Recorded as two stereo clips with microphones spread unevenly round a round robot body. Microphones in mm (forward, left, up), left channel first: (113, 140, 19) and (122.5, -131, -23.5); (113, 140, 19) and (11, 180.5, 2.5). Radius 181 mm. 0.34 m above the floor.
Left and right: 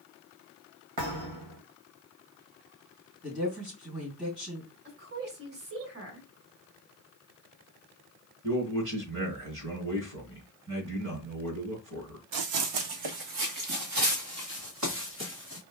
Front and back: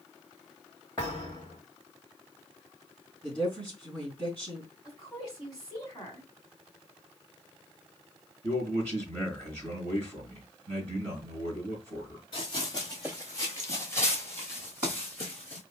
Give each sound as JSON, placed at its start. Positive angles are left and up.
{"t": 1.0, "sound": "a thud", "azimuth_deg": -110, "distance_m": 1.8}
{"t": 3.2, "sound": "a woman speaking", "azimuth_deg": -155, "distance_m": 2.0}
{"t": 4.8, "sound": "a woman speaking", "azimuth_deg": -115, "distance_m": 2.0}
{"t": 8.4, "sound": "a man speaking", "azimuth_deg": -140, "distance_m": 3.0}
{"t": 12.3, "sound": "running footsteps", "azimuth_deg": -75, "distance_m": 0.9}